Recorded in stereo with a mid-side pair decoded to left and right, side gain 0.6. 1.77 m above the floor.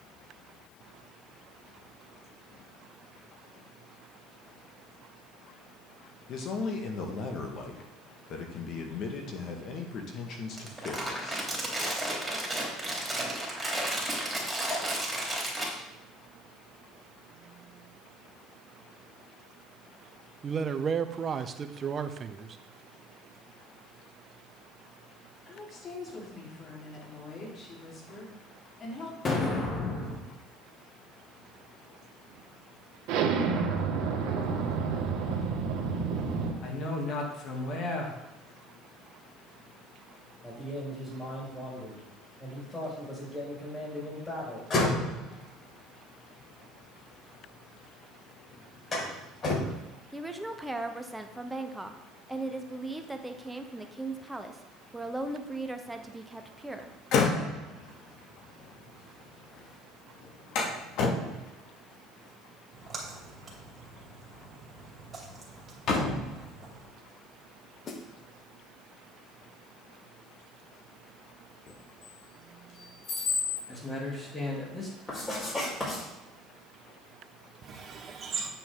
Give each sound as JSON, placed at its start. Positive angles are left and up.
{"t": 6.3, "sound": "a man speaking", "azimuth_deg": 55, "distance_m": 1.8}
{"t": 10.6, "sound": "crumpling", "azimuth_deg": -5, "distance_m": 3.5}
{"t": 14.7, "sound": "dripping", "azimuth_deg": 35, "distance_m": 5.0}
{"t": 20.4, "sound": "a man speaking", "azimuth_deg": -35, "distance_m": 0.8}
{"t": 25.4, "sound": "a woman speaking", "azimuth_deg": 40, "distance_m": 4.5}
{"t": 29.2, "sound": "an explosion", "azimuth_deg": 40, "distance_m": 2.5}
{"t": 33.1, "sound": "an explosion", "azimuth_deg": -70, "distance_m": 2.0}
{"t": 36.6, "sound": "a man speaking", "azimuth_deg": 55, "distance_m": 3.0}
{"t": 40.4, "sound": "a man speaking", "azimuth_deg": 20, "distance_m": 5.5}
{"t": 44.7, "sound": "a door slam", "azimuth_deg": 40, "distance_m": 5.5}
{"t": 50.1, "sound": "a woman speaking", "azimuth_deg": -5, "distance_m": 1.1}
{"t": 57.1, "sound": "a door slam", "azimuth_deg": 65, "distance_m": 3.0}
{"t": 62.7, "sound": "a splash", "azimuth_deg": -25, "distance_m": 3.0}
{"t": 65.9, "sound": "a door slam", "azimuth_deg": 55, "distance_m": 3.0}
{"t": 67.9, "sound": "a snare drum", "azimuth_deg": 45, "distance_m": 1.4}
{"t": 71.7, "sound": "a chime", "azimuth_deg": 60, "distance_m": 3.5}
{"t": 73.7, "sound": "a man speaking", "azimuth_deg": 25, "distance_m": 3.5}
{"t": 75.1, "sound": "writing", "azimuth_deg": 25, "distance_m": 5.0}
{"t": 77.6, "sound": "a bird", "azimuth_deg": -35, "distance_m": 1.3}